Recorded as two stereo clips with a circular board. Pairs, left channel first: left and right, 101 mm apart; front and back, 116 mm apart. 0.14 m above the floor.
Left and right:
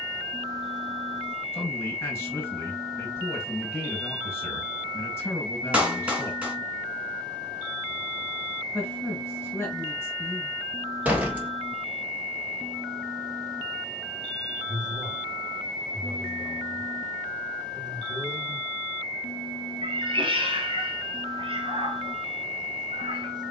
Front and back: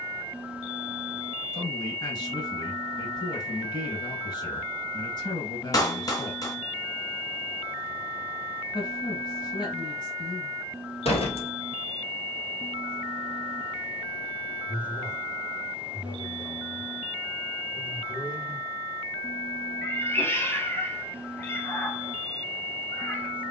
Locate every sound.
1.5 s a man speaking: 35° left, 2.0 m
5.7 s a clap: 20° right, 1.6 m
8.7 s a woman speaking: 30° left, 2 m
11.1 s a door slam: 15° right, 1.7 m
14.7 s a man speaking: 40° right, 3.5 m
19.8 s a cat meowing: 70° right, 1.1 m